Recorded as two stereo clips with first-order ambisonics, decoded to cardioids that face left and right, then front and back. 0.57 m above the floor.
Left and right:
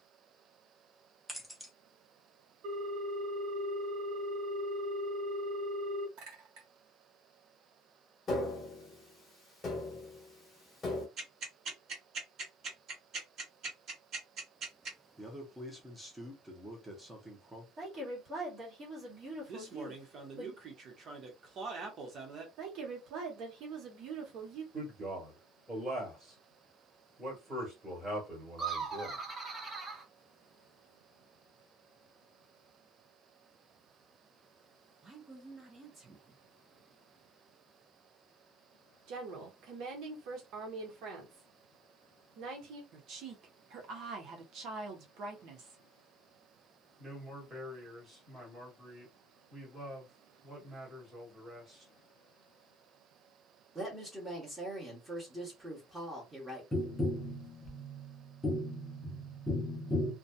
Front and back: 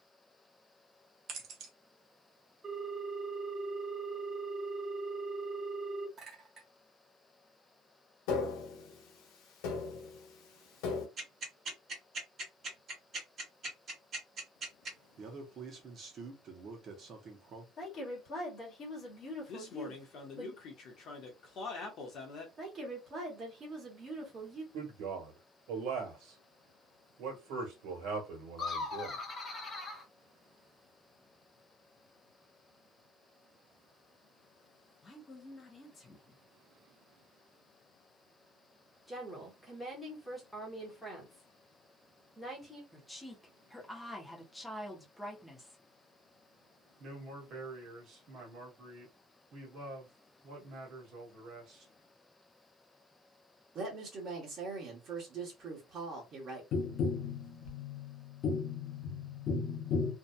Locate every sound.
1.3 s keys jangling: 175° right, 0.7 m
2.6 s a ringtone: 110° right, 1.1 m
6.2 s a clink: 115° right, 1.1 m
8.3 s tapping: 15° left, 0.9 m
11.2 s ticking: 125° right, 1.4 m
15.2 s a man speaking: 170° right, 0.7 m
17.8 s a woman speaking: 45° right, 1.4 m
19.5 s a man speaking: 40° right, 1.0 m
22.6 s a woman speaking: 120° right, 1.3 m
24.7 s a man speaking: 165° right, 1.2 m
28.6 s laughter: 45° right, 0.7 m
35.0 s a woman speaking: 50° right, 0.7 m
39.1 s a woman speaking: 85° right, 1.1 m
42.9 s a woman speaking: 85° right, 0.8 m
47.0 s a man speaking: 155° right, 1.5 m
53.8 s a woman speaking: 165° right, 1.2 m
56.7 s tapping: 15° left, 0.7 m